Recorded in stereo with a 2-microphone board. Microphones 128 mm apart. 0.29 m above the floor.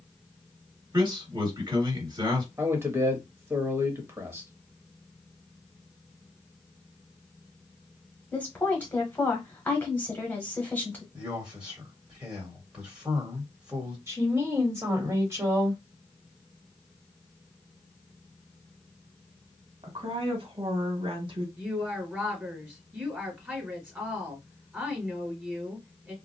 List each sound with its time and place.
0.9 s a man speaking: 25° right (ahead or behind), 1.7 m
2.6 s a man speaking: 20° right (ahead or behind), 0.9 m
8.3 s a woman speaking: 15° left (ahead or behind), 1.2 m
11.1 s a man speaking: 10° right (ahead or behind), 1.4 m
14.1 s a woman speaking: 20° right (ahead or behind), 1.4 m
19.8 s a woman speaking: 45° right (ahead or behind), 1.4 m
21.6 s a woman speaking: 10° right (ahead or behind), 1.9 m